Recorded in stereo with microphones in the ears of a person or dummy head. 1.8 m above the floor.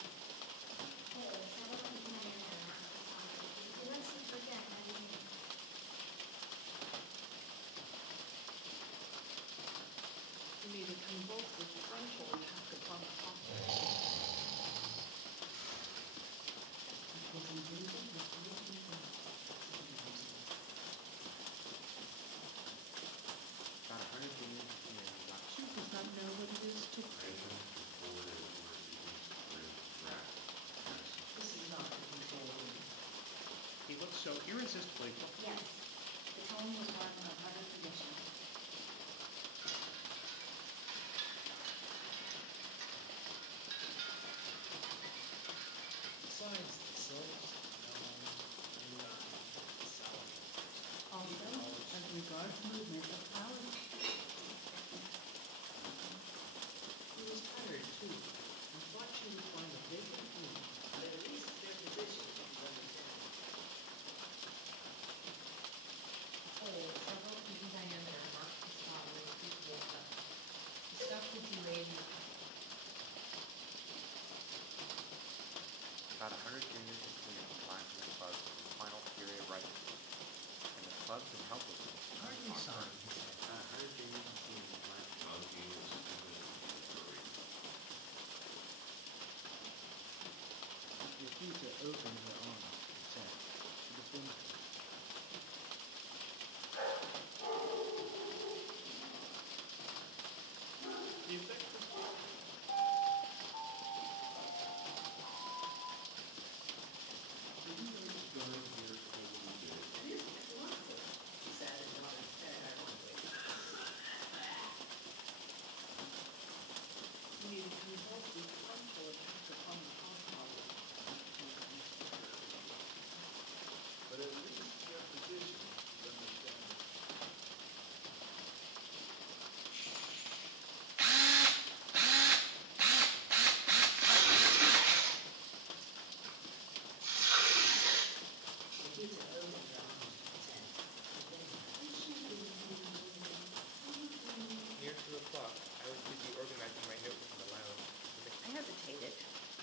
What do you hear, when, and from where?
1.0 s a woman speaking: 85° left, 3.5 m; by 4.2 s 65° left (ahead or behind), 5 m
3.7 s a woman speaking: 80° left, 2 m
10.6 s a woman speaking: 5° left (ahead or behind), 1.1 m
12.3 s snoring: 65° right (ahead or behind), 0.6 m
15.5 s an explosion: 70° left (ahead or behind), 4.5 m
17.1 s a woman speaking: 40° right (ahead or behind), 4.5 m
23.9 s a man speaking: 25° left (ahead or behind), 0.6 m
25.5 s a woman speaking: 65° right (ahead or behind), 0.6 m
27.1 s a man speaking: 10° right (ahead or behind), 4.5 m
31.3 s a woman speaking: 35° right (ahead or behind), 5.5 m
33.9 s a man speaking: 55° left (ahead or behind), 0.6 m
35.4 s a woman speaking: 80° right, 3.5 m
39.6 s a chime: 70° right (ahead or behind), 1.3 m
46.2 s a man speaking: 35° left (ahead or behind), 1.4 m
51.1 s a woman speaking: 25° left (ahead or behind), 1.1 m
53.8 s breaking glass: centre (ahead or behind), 3 m
57.2 s a woman speaking: 55° left (ahead or behind), 1.7 m
60.9 s a man speaking: 50° left (ahead or behind), 2.5 m
66.4 s a woman speaking: 55° right (ahead or behind), 3.5 m
71.0 s a cowbell: 30° right (ahead or behind), 1.6 m
76.2 s a man speaking: 15° right (ahead or behind), 0.7 m
82.2 s a man speaking: centre (ahead or behind), 1.8 m
83.5 s a man speaking: 70° right (ahead or behind), 4 m
85.2 s a man speaking: 70° left (ahead or behind), 3.5 m
91.2 s a man speaking: 30° right (ahead or behind), 0.6 m
96.7 s a dog barking: 75° left (ahead or behind), 5.5 m
101.3 s a man speaking: 75° right (ahead or behind), 1.5 m
102.7 s a piano: 75° left (ahead or behind), 5.5 m
107.6 s a man speaking: 40° right (ahead or behind), 3.5 m
109.9 s a man speaking: 55° left (ahead or behind), 3 m
113.2 s a cough: 70° left (ahead or behind), 1.6 m
117.4 s a woman speaking: 40° left (ahead or behind), 1.2 m
124.1 s a man speaking: 20° right (ahead or behind), 2 m
129.7 s keys jangling: 85° left, 5.5 m
131.0 s a drill: 10° right (ahead or behind), 0.6 m
133.9 s tearing paper: 20° right (ahead or behind), 1.9 m
138.8 s a man speaking: 45° right (ahead or behind), 4.5 m
141.8 s a woman speaking: 25° right (ahead or behind), 5 m
144.8 s a man speaking: centre (ahead or behind), 1.0 m
148.4 s a woman speaking: centre (ahead or behind), 0.6 m